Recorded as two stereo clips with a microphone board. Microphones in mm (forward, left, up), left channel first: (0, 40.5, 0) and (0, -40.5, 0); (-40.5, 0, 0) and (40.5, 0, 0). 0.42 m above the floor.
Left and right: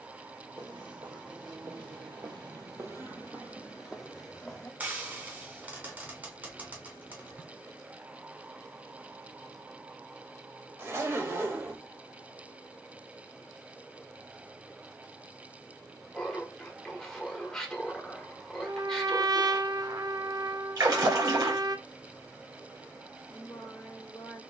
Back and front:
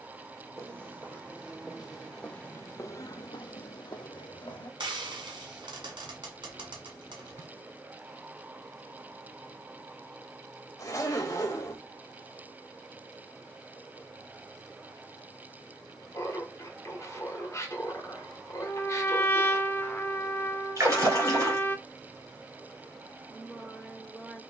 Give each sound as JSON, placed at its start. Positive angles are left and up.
{"t": 0.6, "sound": "footsteps", "azimuth_deg": -65, "distance_m": 1.7}
{"t": 4.8, "sound": "frying", "azimuth_deg": -20, "distance_m": 1.3}
{"t": 10.8, "sound": "a zipper", "azimuth_deg": -140, "distance_m": 1.2}
{"t": 16.1, "sound": "laughter", "azimuth_deg": 170, "distance_m": 1.3}
{"t": 18.6, "sound": "a trumpet", "azimuth_deg": -120, "distance_m": 0.5}
{"t": 20.8, "sound": "a splash", "azimuth_deg": -50, "distance_m": 2.5}
{"t": 23.3, "sound": "singing", "azimuth_deg": 85, "distance_m": 1.3}